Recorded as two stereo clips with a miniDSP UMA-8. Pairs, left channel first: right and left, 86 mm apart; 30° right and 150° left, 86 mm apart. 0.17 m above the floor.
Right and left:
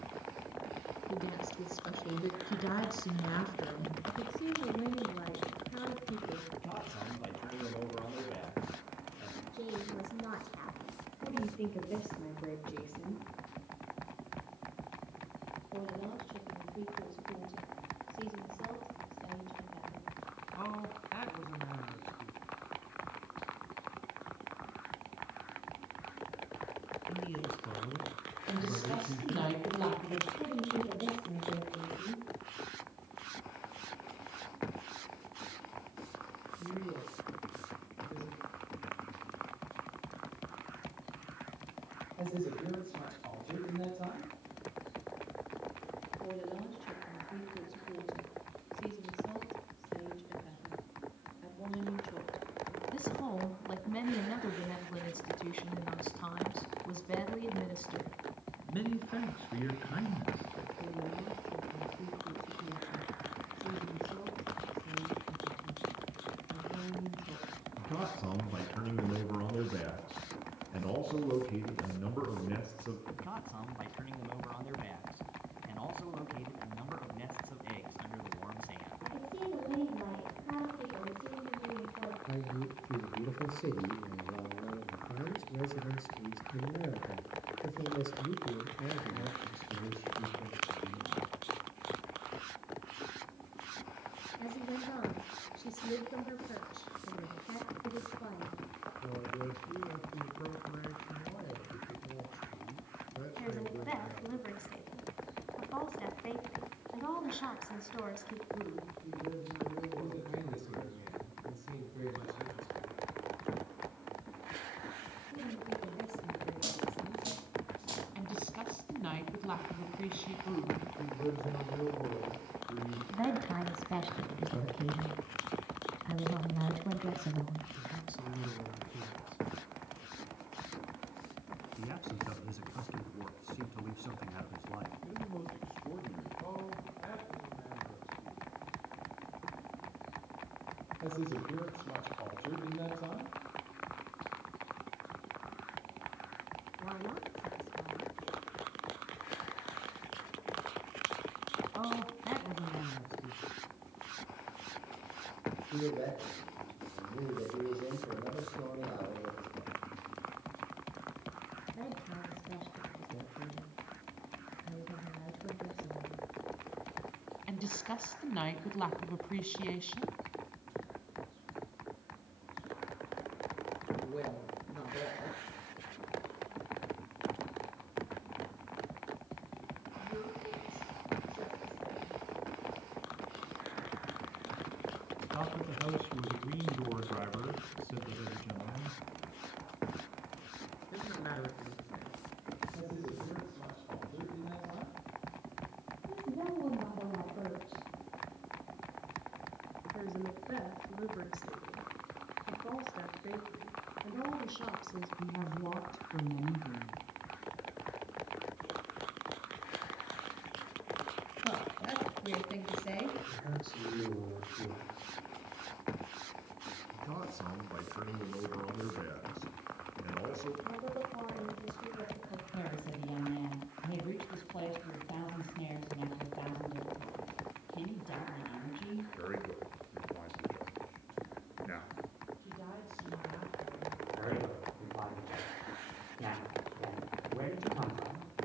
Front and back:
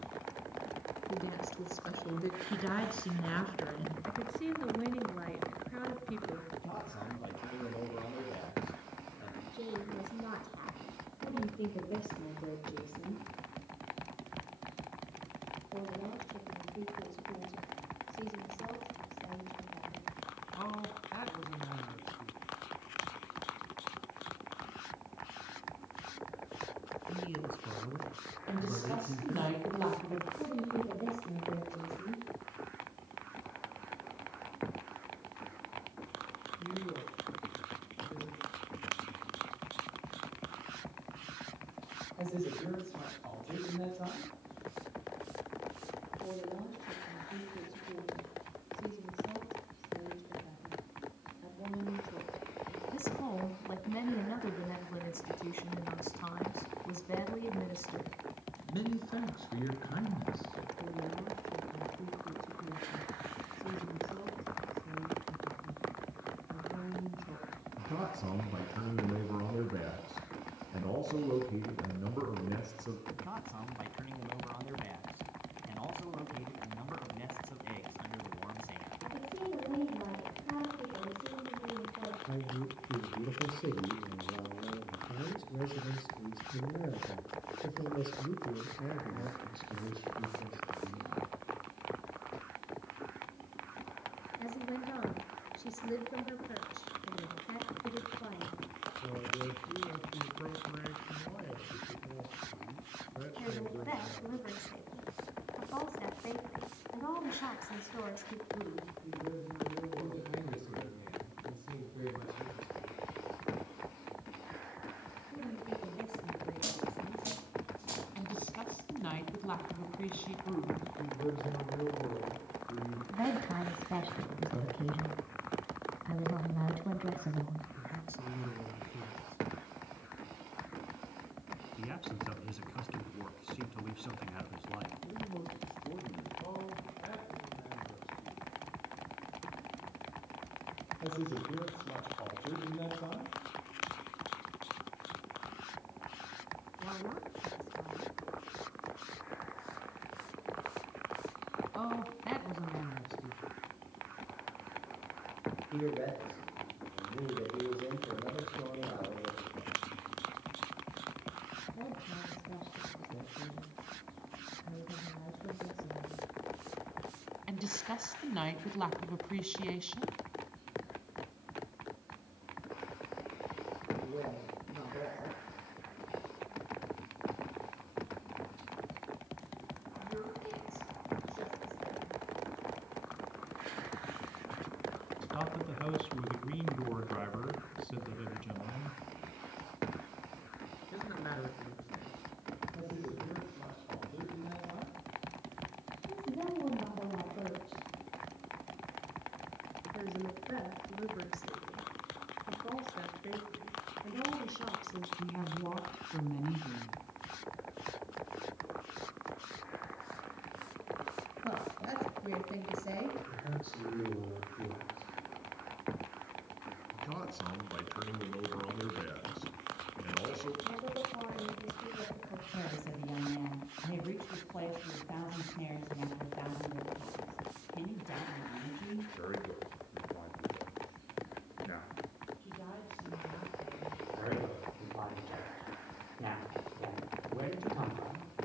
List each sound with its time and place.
1.1 s a woman speaking: 70° right, 1.9 m
2.5 s a woman speaking: 105° right, 2 m
4.0 s a woman speaking: 120° right, 2 m
6.5 s a man speaking: 10° right, 4.5 m
9.4 s a woman speaking: 130° left, 2.5 m
11.2 s a woman speaking: 20° right, 4.5 m
15.7 s a woman speaking: 105° left, 5 m
20.6 s a man speaking: 45° right, 1.4 m
27.1 s a man speaking: 150° right, 2.5 m
28.5 s a woman speaking: 90° left, 6.5 m
30.4 s a woman speaking: 20° left, 5 m
36.6 s a woman speaking: 35° left, 3 m
42.2 s a man speaking: 95° left, 9 m
46.2 s a woman speaking: 175° left, 3 m
52.9 s a woman speaking: 35° right, 1.4 m
58.6 s a man speaking: 25° right, 2.5 m
60.8 s a woman speaking: 125° left, 1.6 m
67.8 s a man speaking: 155° left, 1.9 m
73.1 s a man speaking: 130° left, 1.3 m
79.0 s a woman speaking: 100° left, 6 m
82.3 s a man speaking: 45° right, 3 m
89.1 s a man speaking: 135° left, 4.5 m
94.4 s a woman speaking: 65° right, 2.5 m
99.0 s a man speaking: 110° right, 2.5 m
103.4 s a woman speaking: 25° right, 1.7 m
108.5 s a man speaking: 95° left, 8 m
110.0 s a man speaking: 130° left, 7.5 m
115.3 s a woman speaking: 45° left, 4 m
116.6 s a dropped coin: 85° left, 9 m
118.2 s a woman speaking: 25° left, 2.0 m
120.5 s a man speaking: 20° right, 5.5 m
123.1 s a woman speaking: 155° left, 1.2 m
127.8 s a man speaking: 145° left, 1.2 m
131.8 s a man speaking: 70° left, 1.4 m
135.0 s a man speaking: 15° right, 3 m
136.4 s a man speaking: 15° right, 6.5 m
141.0 s a man speaking: 30° left, 4 m
146.8 s a woman speaking: 115° left, 1.2 m
151.8 s a man speaking: 65° left, 1.2 m
155.7 s a man speaking: 80° left, 4.5 m
161.7 s a woman speaking: 10° right, 2 m
167.5 s a woman speaking: 145° right, 1.1 m
173.9 s a woman speaking: straight behind, 2.5 m
180.0 s a woman speaking: 95° left, 9.5 m
185.2 s a man speaking: 85° left, 1.7 m
190.9 s a man speaking: 60° right, 2.5 m
192.8 s a man speaking: 115° left, 8 m
196.1 s a woman speaking: 60° left, 4.5 m
199.9 s a woman speaking: 115° left, 3 m
205.2 s a woman speaking: 95° right, 1.8 m
211.4 s a woman speaking: 170° right, 3.5 m
213.3 s a man speaking: 80° left, 9.5 m
216.9 s a man speaking: 60° left, 1.6 m
220.6 s a woman speaking: 110° left, 8 m
222.5 s a woman speaking: 85° right, 5 m
229.2 s a man speaking: 30° right, 2.5 m
232.4 s a woman speaking: 40° left, 5.5 m
234.2 s a man speaking: 125° left, 7.5 m